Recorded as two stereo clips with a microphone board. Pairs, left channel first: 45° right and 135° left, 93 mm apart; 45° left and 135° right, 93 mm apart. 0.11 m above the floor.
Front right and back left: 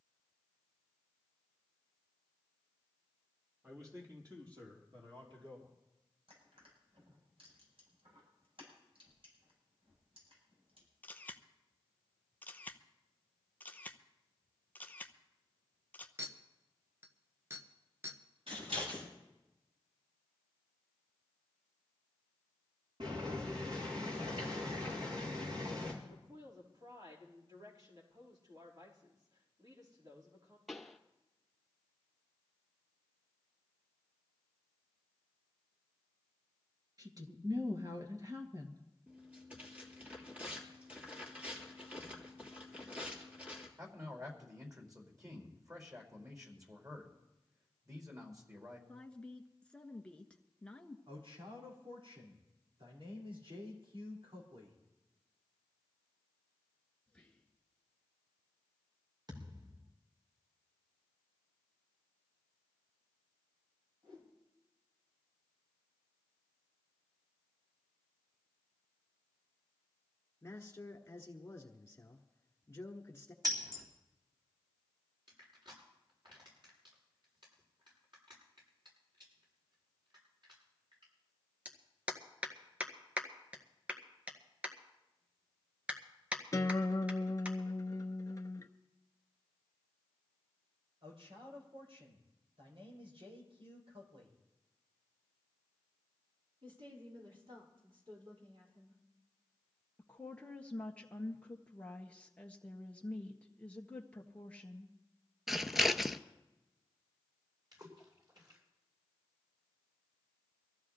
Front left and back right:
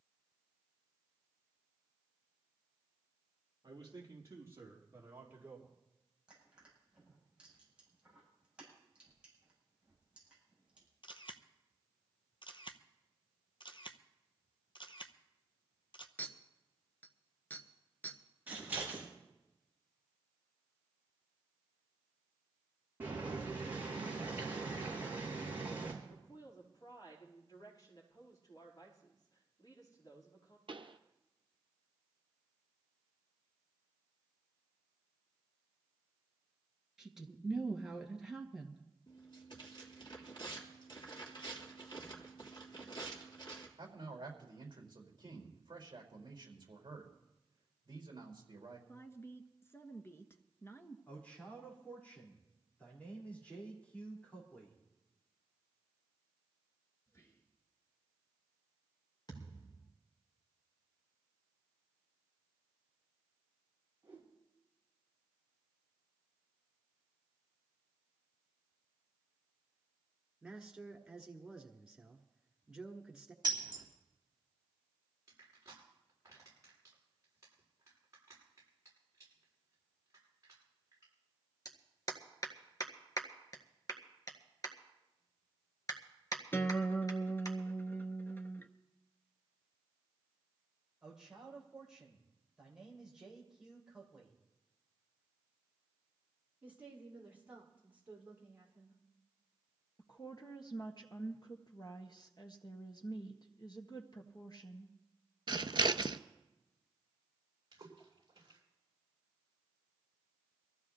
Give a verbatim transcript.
I was thinking too, sir, that I ought to go. The coils of pride in the direction opposed to our vices lead us to those of a con- She didn't know how it had happened. Half an hour after the entrance of the king, fresh acclamations were heard. These announced the arrival. Five beat, seven beat, nine. O child of fortune, thy name is J Q Copley. Master as he was of himself, Joam could stand. O child of fortune, thy name is J Q Copley. Miss Daisy Miller stopped and stood looking at him. A quarter as much uncooked rice as there is meat is a good proportion.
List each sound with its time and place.
3.6 s a man speaking: 170° right, 3 m; by 5.8 s 150° left, 5 m
6.3 s crushing: 145° left, 7 m
11.0 s a camera shutter: 25° left, 0.9 m
16.2 s a clink: 100° left, 1.2 m
18.5 s scissors: 155° left, 6.5 m
23.0 s boiling: 160° left, 5.5 m
26.0 s a woman speaking: 95° left, 6.5 m
30.7 s a pop: 135° right, 1.1 m
37.0 s a woman speaking: 145° left, 2 m
39.1 s tearing paper: 60° left, 3 m
43.8 s a man speaking: 175° right, 5 m
48.9 s a woman speaking: 20° left, 1.1 m
51.1 s a man speaking: 120° left, 6 m
57.1 s whispering: 20° left, 1.2 m
59.3 s a thud: 90° left, 4 m
64.0 s a whoosh: 160° left, 6 m
70.4 s a man speaking: 60° right, 1.2 m
73.4 s breaking glass: straight behind, 3.5 m
75.3 s crushing: 170° left, 9 m
81.7 s a clap: 65° left, 1.7 m
86.5 s a guitar: 15° right, 0.9 m
91.0 s a man speaking: 140° left, 5.5 m
96.6 s a woman speaking: 150° left, 6.5 m
100.0 s a woman speaking: 25° left, 1.6 m
105.5 s scissors: 140° right, 0.6 m
107.7 s a splash: straight behind, 7.5 m